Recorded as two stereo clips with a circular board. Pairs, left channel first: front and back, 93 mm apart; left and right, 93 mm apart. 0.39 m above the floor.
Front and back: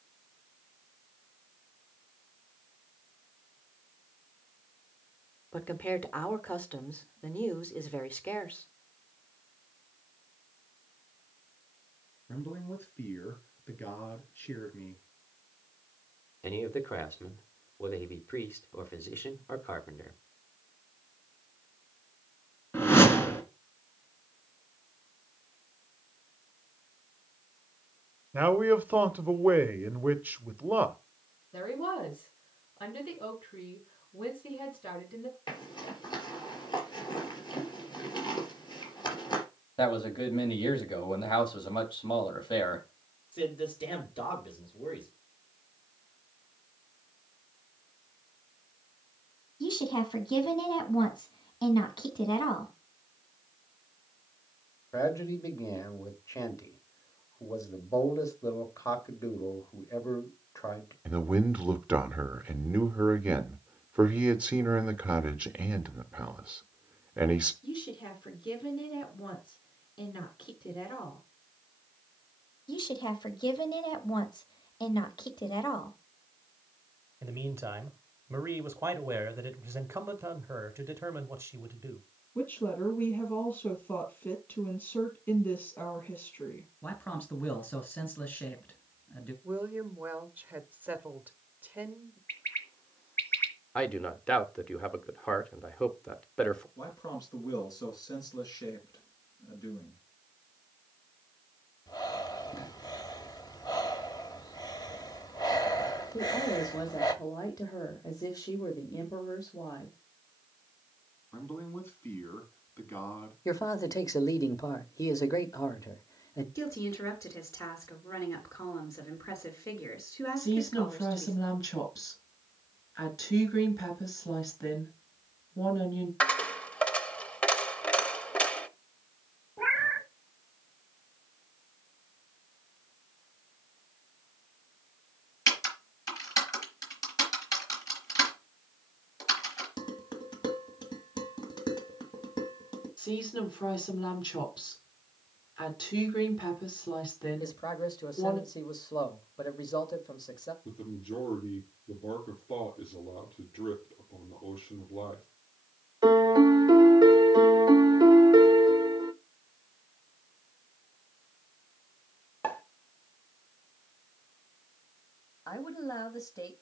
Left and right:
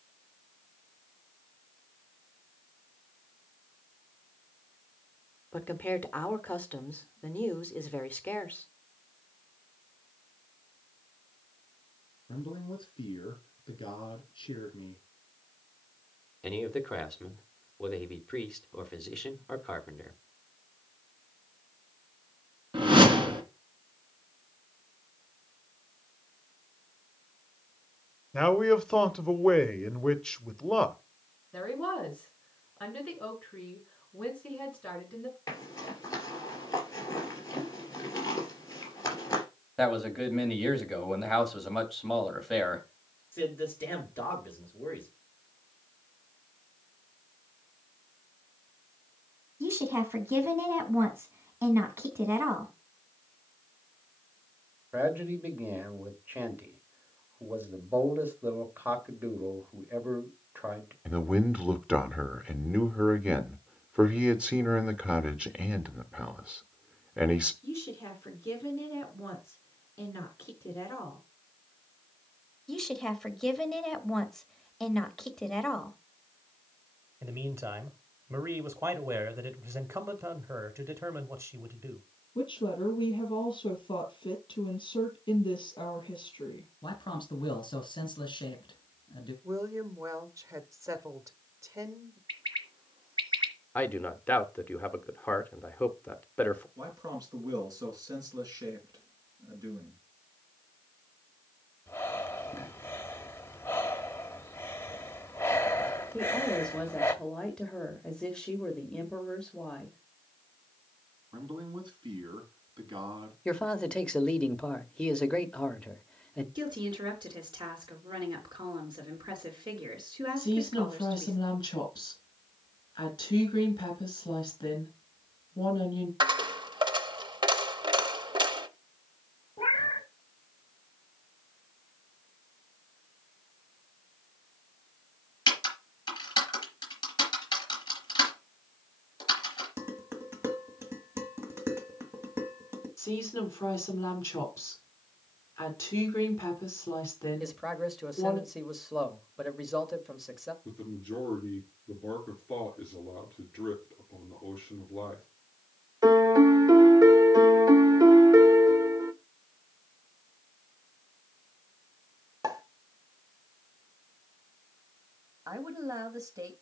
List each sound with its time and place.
5.5 s a woman speaking: 45° left, 1.1 m
12.3 s a man speaking: 65° left, 4 m
16.4 s a man speaking: 15° left, 1.3 m
22.7 s a whoosh: 65° right, 1.8 m
28.3 s a man speaking: 160° left, 0.8 m
31.5 s a woman speaking: 15° left, 5.5 m
35.5 s a zipper: 35° left, 3 m
39.8 s a man speaking: straight ahead, 2.5 m
43.3 s a man speaking: 25° left, 6 m
49.6 s a woman speaking: 30° right, 3 m
54.9 s a man speaking: 30° right, 1.9 m
61.0 s a man speaking: 145° right, 0.8 m
67.6 s a woman speaking: 30° left, 4.5 m
72.7 s a woman speaking: 5° left, 1.4 m
77.2 s a man speaking: 135° right, 1.2 m
82.3 s a woman speaking: 65° left, 4.5 m
86.8 s a man speaking: 70° left, 2.5 m
89.4 s a woman speaking: 120° right, 1.1 m
92.3 s a bird: 65° right, 2.5 m
93.8 s a man speaking: 60° left, 0.9 m
96.8 s a man speaking: 45° right, 4 m
101.9 s breathing: 30° left, 1.2 m
106.1 s a woman speaking: 15° left, 1.5 m
111.3 s a man speaking: 60° right, 3 m
113.5 s a man speaking: 15° left, 1.2 m
116.5 s a woman speaking: 55° right, 4.5 m
120.4 s a woman speaking: 50° left, 4.5 m
126.2 s a dropped coin: 75° right, 0.7 m
129.6 s a cat meowing: 80° left, 1.0 m
135.5 s typing on a keyboard: 50° left, 4.5 m
139.8 s dishes clattering: 30° right, 1.8 m
143.0 s a woman speaking: 30° left, 4 m
147.4 s a man speaking: 5° right, 1.4 m
150.7 s a man speaking: 10° left, 5 m
156.0 s a piano: 140° right, 0.7 m
162.4 s a pop: 60° right, 1.0 m
165.5 s a woman speaking: 45° right, 2 m